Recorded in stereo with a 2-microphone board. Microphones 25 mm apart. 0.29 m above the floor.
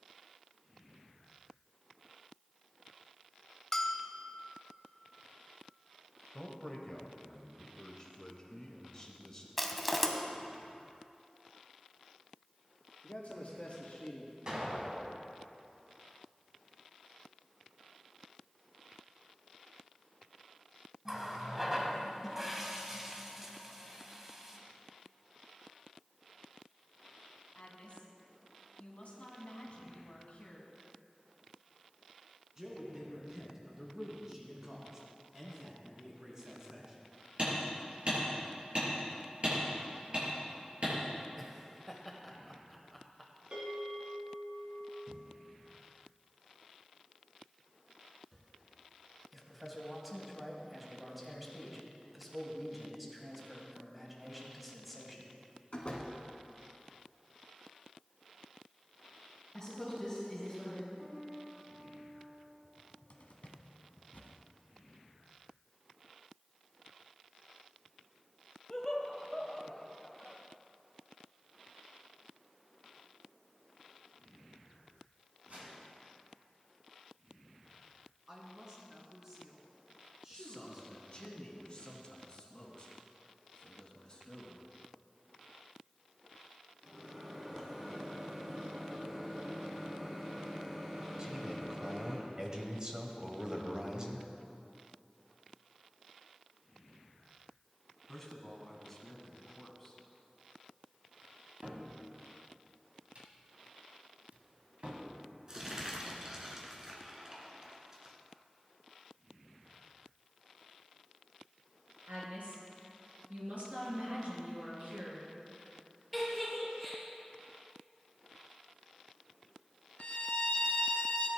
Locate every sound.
3.7 s a bell: 15° left (ahead or behind), 0.7 m
6.3 s a man speaking: 25° left (ahead or behind), 1.0 m
9.6 s crushing: centre (ahead or behind), 1.0 m
13.0 s a man speaking: 60° left (ahead or behind), 3.5 m
14.5 s an explosion: 35° right (ahead or behind), 1.7 m
21.1 s a running tap: 15° right (ahead or behind), 1.2 m
27.6 s a woman speaking: 60° left (ahead or behind), 1.9 m
32.6 s a man speaking: 20° right (ahead or behind), 2.5 m
37.4 s hammering: 40° right (ahead or behind), 4.5 m
41.4 s laughter: 5° left (ahead or behind), 0.9 m
43.5 s a bell: 35° right (ahead or behind), 3 m
45.1 s a thud: 25° right (ahead or behind), 3.5 m
49.3 s a man speaking: centre (ahead or behind), 2.5 m
55.7 s a door slam: 40° left (ahead or behind), 1.7 m
59.5 s a woman speaking: 15° left (ahead or behind), 3.5 m
61.0 s a piano: 10° right (ahead or behind), 2.5 m
62.6 s a cupboard door: 70° left (ahead or behind), 1.1 m
68.7 s laughter: 20° left (ahead or behind), 1.5 m
75.5 s a whoosh: 65° right (ahead or behind), 3 m
78.3 s a woman speaking: 25° right (ahead or behind), 2.5 m
80.3 s a man speaking: 35° left (ahead or behind), 3 m
86.8 s a microwave: 25° right (ahead or behind), 2 m
91.2 s a man speaking: 30° right (ahead or behind), 1.3 m
98.1 s a man speaking: 15° left (ahead or behind), 2 m
101.6 s a cupboard door: 55° right (ahead or behind), 1.8 m
105.5 s crumpling: 20° right (ahead or behind), 1.5 m
112.1 s a woman speaking: 70° right (ahead or behind), 4 m
116.1 s a giggle: 5° right (ahead or behind), 4.5 m
120.0 s a violin: 70° left (ahead or behind), 2.5 m